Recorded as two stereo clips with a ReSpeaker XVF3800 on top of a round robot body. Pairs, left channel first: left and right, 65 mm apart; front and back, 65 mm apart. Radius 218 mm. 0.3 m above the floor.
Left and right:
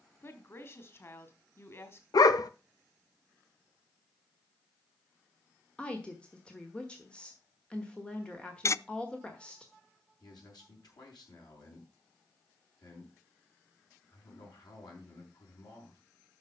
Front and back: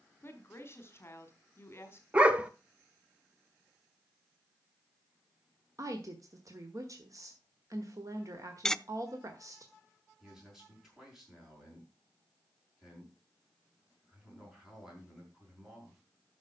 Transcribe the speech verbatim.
Good gracious, child, you ask. I did the three witches, and Philander acted all the rest. He has asked me twice now, and, and I don't know how I'm going to put him off.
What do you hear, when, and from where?
0.2 s a woman speaking: 45° left, 1.8 m
2.1 s a dog barking: 110° left, 0.7 m
5.8 s a woman speaking: 160° left, 1.6 m
8.7 s cutlery clinking: 75° left, 0.6 m
10.2 s a man speaking: 95° left, 5.5 m